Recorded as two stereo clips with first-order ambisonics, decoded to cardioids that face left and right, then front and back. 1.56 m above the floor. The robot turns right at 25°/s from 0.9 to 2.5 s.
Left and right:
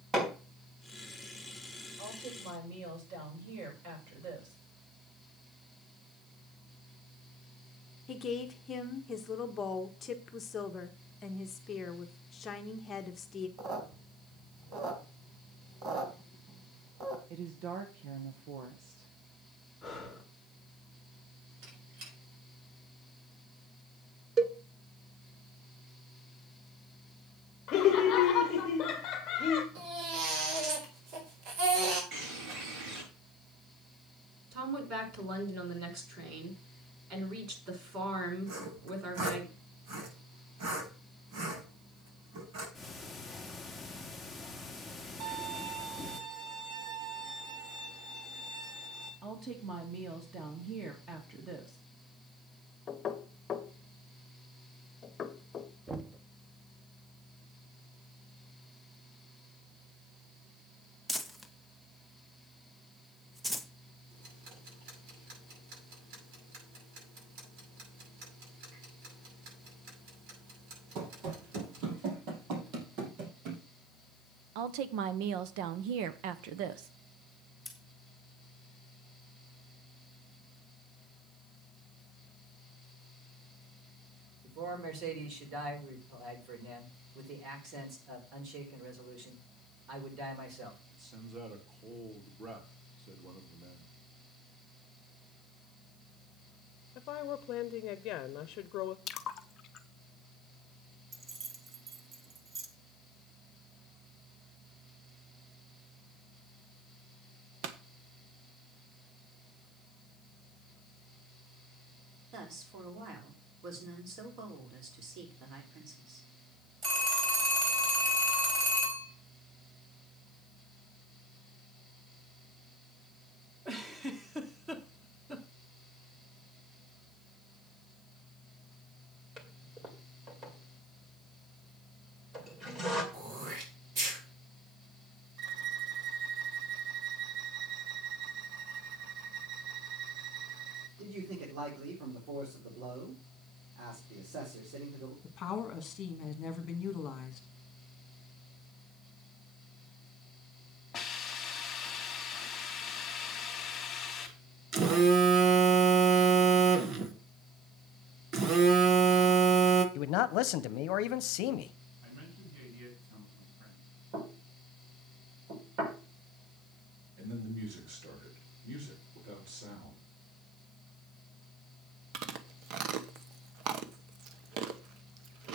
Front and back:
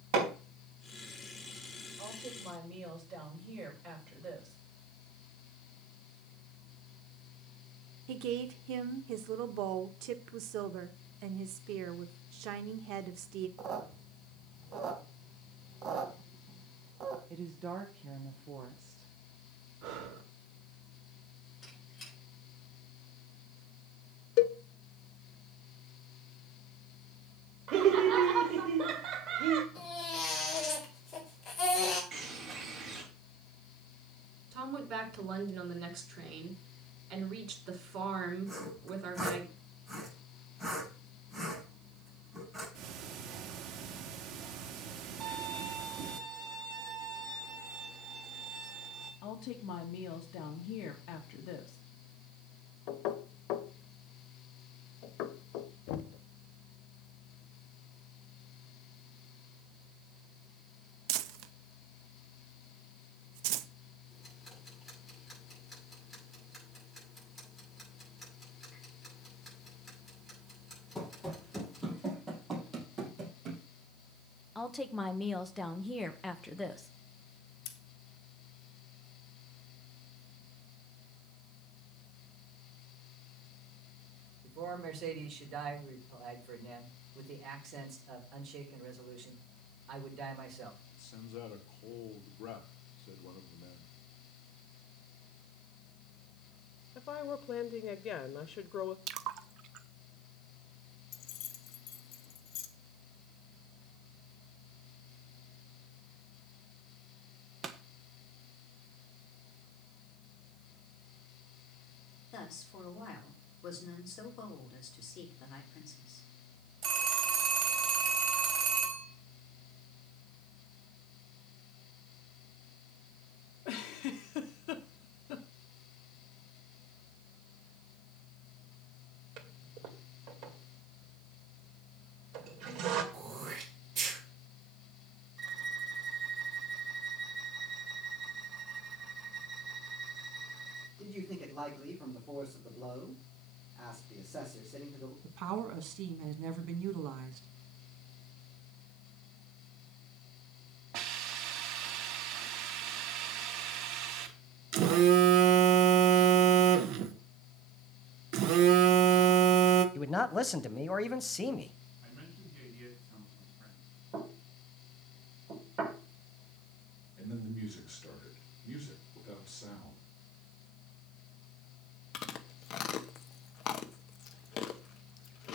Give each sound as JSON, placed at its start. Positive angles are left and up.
{"t": 0.1, "sound": "hammering", "azimuth_deg": -170, "distance_m": 5.0}
{"t": 2.0, "sound": "a woman speaking", "azimuth_deg": -130, "distance_m": 7.5}
{"t": 8.1, "sound": "a woman speaking", "azimuth_deg": 155, "distance_m": 1.3}
{"t": 13.6, "sound": "a squeak", "azimuth_deg": -135, "distance_m": 2.0}
{"t": 17.3, "sound": "a woman speaking", "azimuth_deg": -120, "distance_m": 1.3}
{"t": 19.8, "sound": "breathing", "azimuth_deg": 180, "distance_m": 2.5}
{"t": 21.6, "sound": "a squeak", "azimuth_deg": -80, "distance_m": 6.5}
{"t": 24.4, "sound": "a cowbell", "azimuth_deg": -25, "distance_m": 0.6}
{"t": 27.7, "sound": "laughter", "azimuth_deg": 135, "distance_m": 1.0}
{"t": 29.8, "sound": "a baby crying", "azimuth_deg": -65, "distance_m": 4.5}
{"t": 32.1, "sound": "a bird", "azimuth_deg": -120, "distance_m": 7.0}
{"t": 34.5, "sound": "a woman speaking", "azimuth_deg": -140, "distance_m": 5.5}
{"t": 38.5, "sound": "sawing", "azimuth_deg": -95, "distance_m": 7.0}
{"t": 42.8, "sound": "ticking", "azimuth_deg": 180, "distance_m": 1.7}
{"t": 45.2, "sound": "a violin", "azimuth_deg": -110, "distance_m": 6.0}
{"t": 49.2, "sound": "a woman speaking", "azimuth_deg": -30, "distance_m": 1.8}
{"t": 52.9, "sound": "knocking", "azimuth_deg": 25, "distance_m": 0.9}
{"t": 55.9, "sound": "knocking", "azimuth_deg": -15, "distance_m": 0.9}
{"t": 61.1, "sound": "crumpling", "azimuth_deg": -175, "distance_m": 0.7}
{"t": 64.1, "sound": "ticking", "azimuth_deg": -85, "distance_m": 7.5}
{"t": 71.0, "sound": "running footsteps", "azimuth_deg": -85, "distance_m": 3.5}
{"t": 74.5, "sound": "a woman speaking", "azimuth_deg": -85, "distance_m": 1.1}
{"t": 77.7, "sound": "scissors", "azimuth_deg": -5, "distance_m": 2.5}
{"t": 84.4, "sound": "a man speaking", "azimuth_deg": -135, "distance_m": 4.5}
{"t": 90.9, "sound": "a man speaking", "azimuth_deg": -25, "distance_m": 3.0}
{"t": 97.0, "sound": "a woman speaking", "azimuth_deg": 50, "distance_m": 0.7}
{"t": 99.1, "sound": "a splash", "azimuth_deg": 145, "distance_m": 0.8}
{"t": 101.1, "sound": "keys jangling", "azimuth_deg": -25, "distance_m": 1.3}
{"t": 107.6, "sound": "a pop", "azimuth_deg": -115, "distance_m": 1.2}
{"t": 112.3, "sound": "a woman speaking", "azimuth_deg": -50, "distance_m": 4.0}
{"t": 116.8, "sound": "a phone ringing", "azimuth_deg": -140, "distance_m": 4.5}
{"t": 123.7, "sound": "a giggle", "azimuth_deg": -15, "distance_m": 1.4}
{"t": 129.4, "sound": "a toilet flushing", "azimuth_deg": -160, "distance_m": 2.5}
{"t": 133.1, "sound": "throat clearing", "azimuth_deg": -130, "distance_m": 4.5}
{"t": 135.4, "sound": "a violin", "azimuth_deg": -115, "distance_m": 0.9}
{"t": 141.0, "sound": "a man speaking", "azimuth_deg": -95, "distance_m": 4.5}
{"t": 145.2, "sound": "a woman speaking", "azimuth_deg": 145, "distance_m": 2.0}
{"t": 150.9, "sound": "a hiss", "azimuth_deg": 155, "distance_m": 2.5}
{"t": 154.7, "sound": "a phone buzzing", "azimuth_deg": -150, "distance_m": 1.2}
{"t": 159.9, "sound": "a man speaking", "azimuth_deg": 75, "distance_m": 0.8}
{"t": 162.0, "sound": "a man speaking", "azimuth_deg": -130, "distance_m": 6.5}
{"t": 164.1, "sound": "knocking", "azimuth_deg": -125, "distance_m": 5.5}
{"t": 167.2, "sound": "a man speaking", "azimuth_deg": -85, "distance_m": 7.0}
{"t": 172.1, "sound": "chewing", "azimuth_deg": -50, "distance_m": 1.0}